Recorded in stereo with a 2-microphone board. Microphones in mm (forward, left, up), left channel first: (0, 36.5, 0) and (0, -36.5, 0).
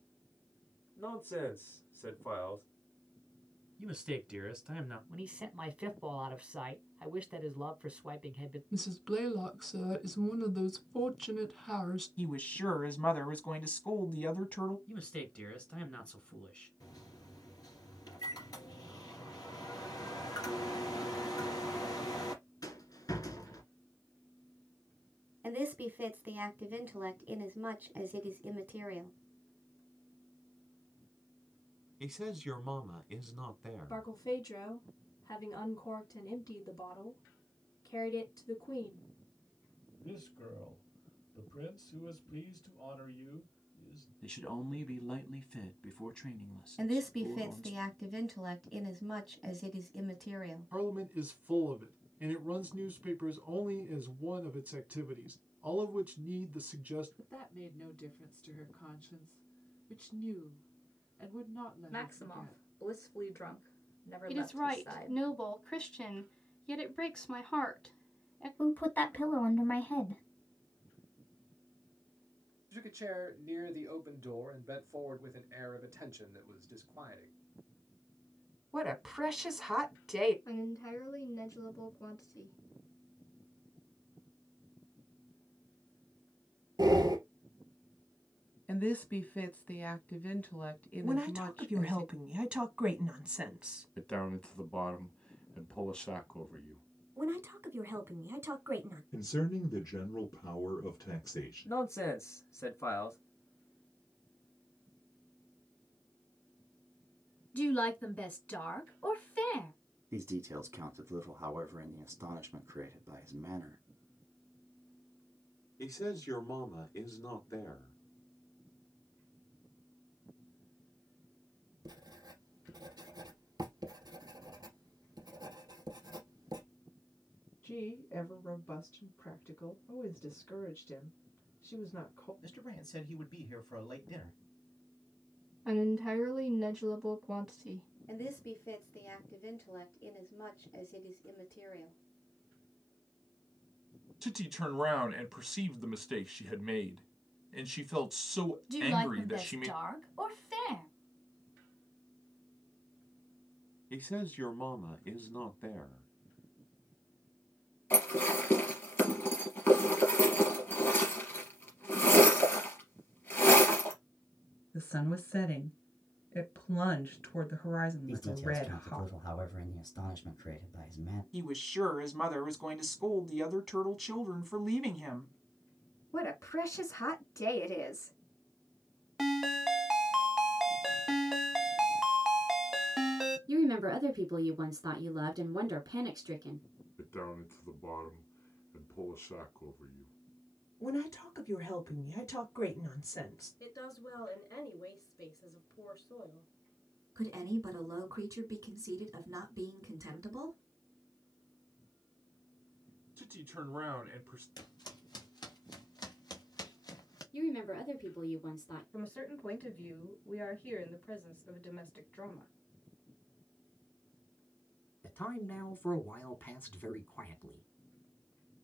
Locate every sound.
1.0 s a man speaking: 30° left (ahead or behind), 1.8 m
3.8 s a man speaking: 10° right (ahead or behind), 1.3 m
5.1 s a man speaking: 15° right (ahead or behind), 1.2 m
8.7 s a woman speaking: 5° left (ahead or behind), 1.4 m
12.2 s a woman speaking: 20° left (ahead or behind), 1.0 m
14.9 s a man speaking: 15° left (ahead or behind), 1.8 m
16.8 s a microwave: 60° left (ahead or behind), 2 m
22.6 s a rattle: 60° left (ahead or behind), 1.1 m
25.4 s a woman speaking: 25° right (ahead or behind), 1.2 m
32.0 s a man speaking: 5° right (ahead or behind), 1.2 m
33.9 s a woman speaking: 60° left (ahead or behind), 3 m
40.0 s a man speaking: 60° left (ahead or behind), 3.5 m
44.2 s a man speaking: 10° left (ahead or behind), 1.0 m
46.8 s a woman speaking: centre (ahead or behind), 1.6 m
50.7 s a man speaking: 20° right (ahead or behind), 1.4 m
57.2 s a woman speaking: 15° left (ahead or behind), 1.4 m
61.9 s a woman speaking: 40° left (ahead or behind), 2.5 m
64.3 s a woman speaking: 10° left (ahead or behind), 1.2 m
68.6 s a woman speaking: 25° left (ahead or behind), 1.2 m
72.7 s a man speaking: 40° right (ahead or behind), 2 m
78.7 s a woman speaking: 5° right (ahead or behind), 1.2 m
80.5 s a woman speaking: 50° left (ahead or behind), 1.9 m
86.8 s breathing: 60° right (ahead or behind), 1.6 m
88.7 s a woman speaking: 20° left (ahead or behind), 1.1 m
91.0 s a woman speaking: 15° right (ahead or behind), 1.0 m
94.0 s a man speaking: 15° left (ahead or behind), 1.0 m
97.2 s a woman speaking: 35° right (ahead or behind), 1.2 m
99.1 s a man speaking: 60° left (ahead or behind), 2.5 m
101.7 s a man speaking: 40° left (ahead or behind), 1.5 m
107.5 s a woman speaking: 25° left (ahead or behind), 2.5 m
110.1 s a man speaking: 35° right (ahead or behind), 1.3 m
115.8 s a man speaking: 50° left (ahead or behind), 2.5 m
121.8 s writing: 65° right (ahead or behind), 1.5 m
127.6 s a woman speaking: 30° left (ahead or behind), 1.8 m
132.4 s a man speaking: 65° left (ahead or behind), 3.5 m
135.7 s a woman speaking: 5° right (ahead or behind), 1.2 m
138.1 s a woman speaking: 40° left (ahead or behind), 3 m
144.2 s a man speaking: 5° right (ahead or behind), 1.0 m
148.7 s a woman speaking: centre (ahead or behind), 1.4 m
153.9 s a man speaking: 25° left (ahead or behind), 1.1 m
157.9 s dishes clattering: 30° left (ahead or behind), 2.5 m
164.7 s a woman speaking: 35° left (ahead or behind), 2.5 m
168.1 s a man speaking: 60° left (ahead or behind), 3.5 m
171.3 s a woman speaking: centre (ahead or behind), 1.6 m
176.1 s a woman speaking: 45° left (ahead or behind), 2.0 m
179.2 s a ringtone: 5° right (ahead or behind), 0.6 m
183.5 s a woman speaking: 60° right (ahead or behind), 2 m
187.0 s a man speaking: 35° left (ahead or behind), 1.3 m
190.8 s a woman speaking: 45° left (ahead or behind), 3 m
193.6 s a woman speaking: 55° left (ahead or behind), 3 m
197.2 s a woman speaking: 45° right (ahead or behind), 2.5 m
203.2 s a man speaking: 25° right (ahead or behind), 1.1 m
204.6 s footsteps: 70° left (ahead or behind), 2.5 m; by 207.2 s 60° left (ahead or behind), 1.2 m
207.3 s a woman speaking: 60° left (ahead or behind), 3 m
208.9 s a woman speaking: 20° left (ahead or behind), 1.8 m
215.0 s a man speaking: 25° left (ahead or behind), 1.5 m